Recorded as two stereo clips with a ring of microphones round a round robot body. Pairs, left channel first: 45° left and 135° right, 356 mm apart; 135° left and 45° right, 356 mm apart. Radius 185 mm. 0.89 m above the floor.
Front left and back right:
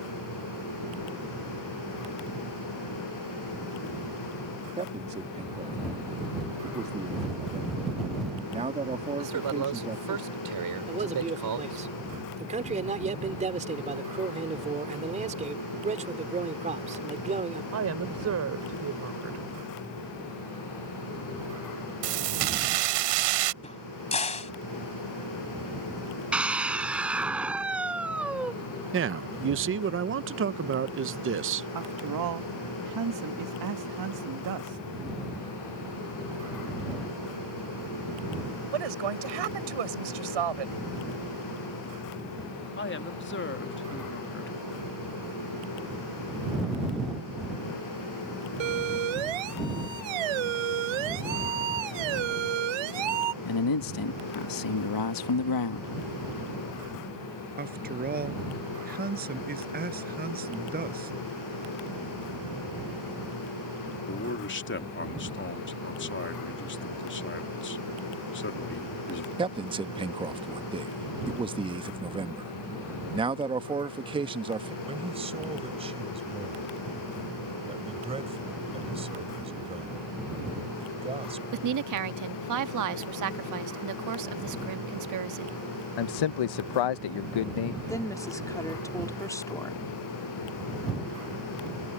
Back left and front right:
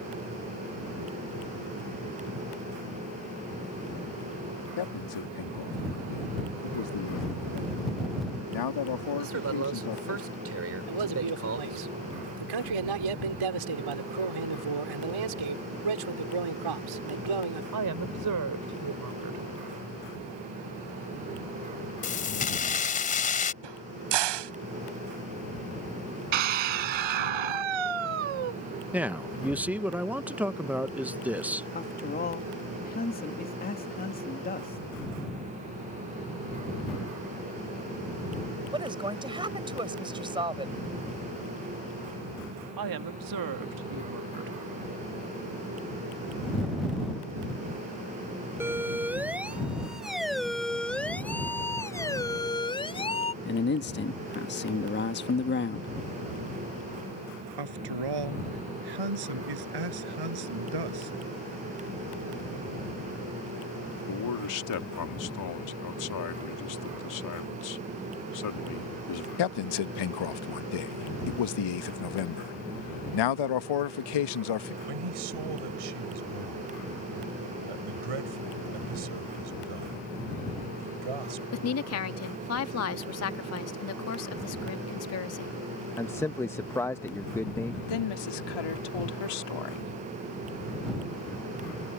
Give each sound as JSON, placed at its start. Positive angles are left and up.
{"t": 4.8, "sound": "a man speaking", "azimuth_deg": 155}
{"t": 9.2, "sound": "a man speaking", "azimuth_deg": -95}
{"t": 10.9, "sound": "a man speaking", "azimuth_deg": -65}
{"t": 17.7, "sound": "a woman speaking", "azimuth_deg": -85}
{"t": 22.0, "sound": "keys jangling", "azimuth_deg": -155}
{"t": 23.6, "sound": "a crack", "azimuth_deg": -25}
{"t": 26.3, "sound": "a scream", "azimuth_deg": -50}
{"t": 28.9, "sound": "a man speaking", "azimuth_deg": -125}
{"t": 31.8, "sound": "a man speaking", "azimuth_deg": -160}
{"t": 38.7, "sound": "a woman speaking", "azimuth_deg": -120}
{"t": 42.8, "sound": "a woman speaking", "azimuth_deg": -15}
{"t": 48.6, "sound": "a siren", "azimuth_deg": -130}
{"t": 53.5, "sound": "a man speaking", "azimuth_deg": 75}
{"t": 57.6, "sound": "a man speaking", "azimuth_deg": -70}
{"t": 64.1, "sound": "a man speaking", "azimuth_deg": 100}
{"t": 69.4, "sound": "a man speaking", "azimuth_deg": 150}
{"t": 74.8, "sound": "a man speaking", "azimuth_deg": -60}
{"t": 81.5, "sound": "a woman speaking", "azimuth_deg": -175}
{"t": 86.0, "sound": "a man speaking", "azimuth_deg": 50}
{"t": 87.9, "sound": "a woman speaking", "azimuth_deg": 125}